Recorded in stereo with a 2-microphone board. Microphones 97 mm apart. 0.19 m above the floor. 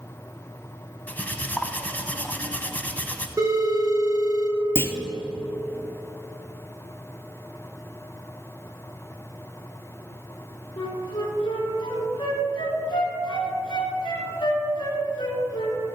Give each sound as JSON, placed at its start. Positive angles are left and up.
{"t": 1.1, "sound": "cutlery clinking", "side_deg": 20, "distance_m": 0.6}
{"t": 3.4, "sound": "a phone ringing", "side_deg": -35, "distance_m": 2.0}
{"t": 4.8, "sound": "a clunk", "side_deg": 25, "distance_m": 0.7}
{"t": 10.8, "sound": "a flute", "side_deg": 60, "distance_m": 2.5}